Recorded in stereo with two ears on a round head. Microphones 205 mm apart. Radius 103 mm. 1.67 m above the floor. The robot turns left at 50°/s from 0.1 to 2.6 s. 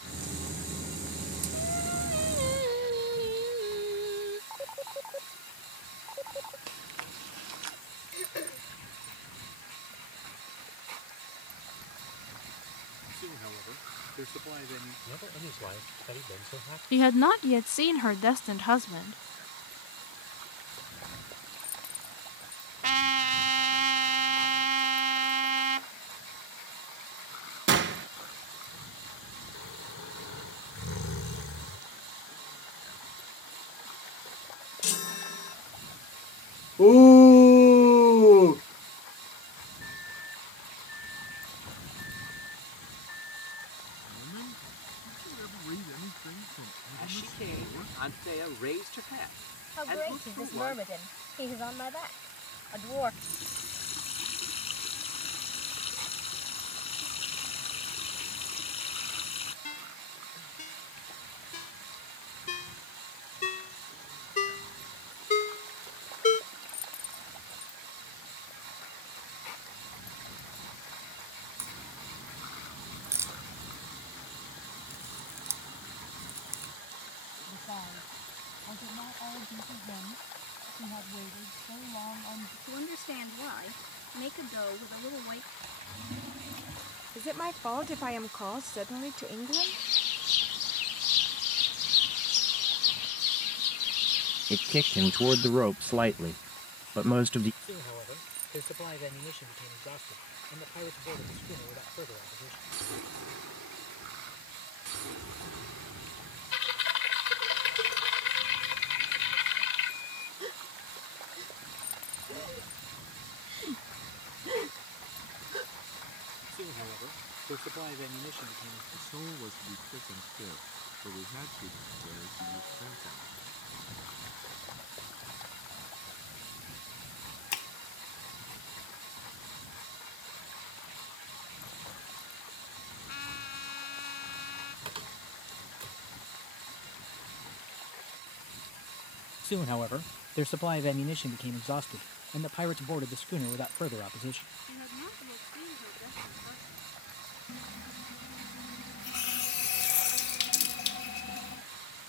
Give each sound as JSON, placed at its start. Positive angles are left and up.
{"t": 1.5, "sound": "singing", "azimuth_deg": -75}
{"t": 4.5, "sound": "a phone ringing", "side_deg": -5}
{"t": 6.7, "sound": "chewing", "side_deg": -80}
{"t": 8.1, "sound": "throat clearing", "side_deg": 50}
{"t": 13.1, "sound": "a man speaking", "side_deg": -50}
{"t": 15.1, "sound": "a man speaking", "side_deg": 25}
{"t": 16.9, "sound": "a woman speaking", "side_deg": 85}
{"t": 22.8, "sound": "a trumpet", "side_deg": -35}
{"t": 27.7, "sound": "a gunshot", "side_deg": -50}
{"t": 29.5, "sound": "snoring", "side_deg": 65}
{"t": 34.8, "sound": "a chime", "side_deg": 65}
{"t": 36.8, "sound": "a shout", "side_deg": 30}
{"t": 39.8, "sound": "a microwave", "side_deg": 45}
{"t": 44.1, "sound": "a man speaking", "side_deg": 90}
{"t": 47.0, "sound": "a man speaking", "side_deg": 70}
{"t": 49.8, "sound": "a woman speaking", "side_deg": 10}
{"t": 53.2, "sound": "a running tap", "side_deg": 25}
{"t": 59.6, "sound": "a ringtone", "side_deg": 35}
{"t": 71.6, "sound": "a crack", "side_deg": -10}
{"t": 77.5, "sound": "a woman speaking", "side_deg": 30}
{"t": 82.7, "sound": "a woman speaking", "side_deg": 70}
{"t": 85.6, "sound": "a drawer", "side_deg": -30}
{"t": 87.2, "sound": "a woman speaking", "side_deg": -5}
{"t": 89.5, "sound": "a bird", "side_deg": 70}
{"t": 94.5, "sound": "a man speaking", "side_deg": -5}
{"t": 97.6, "sound": "a man speaking", "side_deg": 30}
{"t": 102.7, "sound": "an explosion", "side_deg": -75}
{"t": 106.5, "sound": "typing on a keyboard", "side_deg": 60}
{"t": 110.4, "sound": "a gasp", "side_deg": -25}
{"t": 116.5, "sound": "a man speaking", "side_deg": -35}
{"t": 118.9, "sound": "a man speaking", "side_deg": -15}
{"t": 122.4, "sound": "a ringtone", "side_deg": 70}
{"t": 127.5, "sound": "breaking glass", "side_deg": 80}
{"t": 133.1, "sound": "a trumpet", "side_deg": 45}
{"t": 134.8, "sound": "a cupboard door", "side_deg": -25}
{"t": 139.4, "sound": "a man speaking", "side_deg": 25}
{"t": 144.7, "sound": "a woman speaking", "side_deg": 70}
{"t": 147.5, "sound": "a running tap", "side_deg": 50}